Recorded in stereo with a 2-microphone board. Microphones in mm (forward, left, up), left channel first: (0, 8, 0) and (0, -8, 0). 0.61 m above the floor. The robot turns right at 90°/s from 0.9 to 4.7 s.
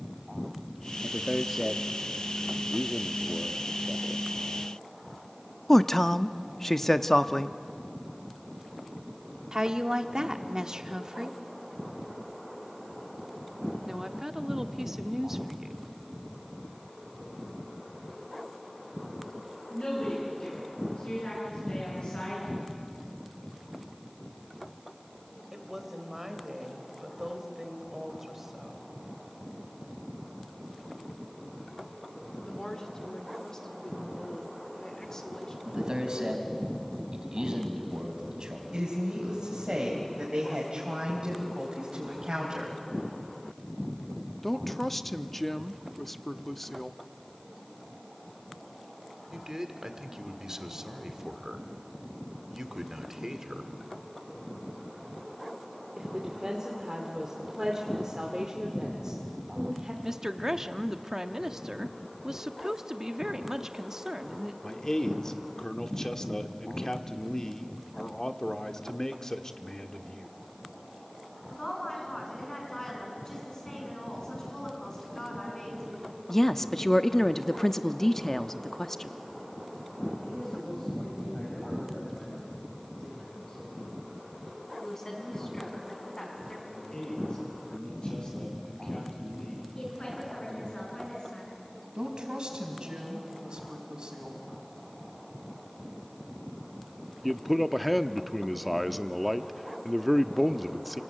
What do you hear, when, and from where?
1.0 s a man speaking: 25° right (ahead or behind), 0.6 m; by 4.2 s 35° right (ahead or behind), 0.6 m
5.7 s a man speaking: 25° left (ahead or behind), 0.7 m
9.5 s a woman speaking: 50° right (ahead or behind), 1.2 m
13.9 s a woman speaking: 25° right (ahead or behind), 1.1 m
19.7 s a woman speaking: 80° left, 9 m
25.5 s a woman speaking: 20° right (ahead or behind), 2.5 m
32.5 s a woman speaking: 40° left (ahead or behind), 1.9 m
35.6 s a man speaking: 65° right (ahead or behind), 3.5 m
38.7 s a woman speaking: 65° right (ahead or behind), 3.5 m
44.4 s a woman speaking: 15° left (ahead or behind), 0.7 m
49.3 s a man speaking: 35° right (ahead or behind), 1.7 m
56.0 s a woman speaking: 40° right (ahead or behind), 2 m
60.0 s a woman speaking: 35° right (ahead or behind), 0.7 m
64.6 s a man speaking: 40° left (ahead or behind), 1.3 m
71.5 s a woman speaking: 40° left (ahead or behind), 6.5 m
76.3 s a woman speaking: 25° left (ahead or behind), 0.7 m
80.2 s a man speaking: 60° left (ahead or behind), 4 m
84.8 s a woman speaking: 30° left (ahead or behind), 5.5 m
86.7 s a man speaking: 65° left (ahead or behind), 9 m
89.8 s a woman speaking: 60° left (ahead or behind), 8 m
92.0 s a woman speaking: 75° right (ahead or behind), 4 m
97.2 s a man speaking: centre (ahead or behind), 0.7 m